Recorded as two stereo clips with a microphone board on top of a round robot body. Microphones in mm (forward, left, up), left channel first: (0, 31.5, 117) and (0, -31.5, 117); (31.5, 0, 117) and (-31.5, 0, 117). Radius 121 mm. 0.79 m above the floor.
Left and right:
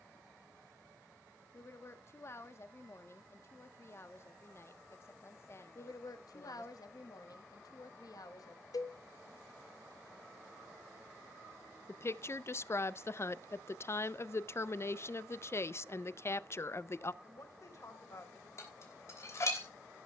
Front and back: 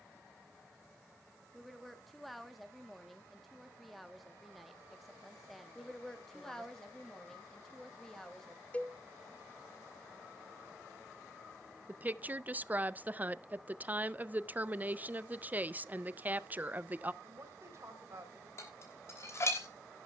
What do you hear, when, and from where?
1.5 s a woman speaking: 90° left, 1.1 m
5.8 s a woman speaking: 80° left, 1.4 m
8.7 s a cowbell: 65° left, 0.8 m
11.9 s a woman speaking: 125° left, 0.6 m
17.2 s a woman speaking: 130° left, 3.5 m
18.6 s dishes clattering: 45° left, 3 m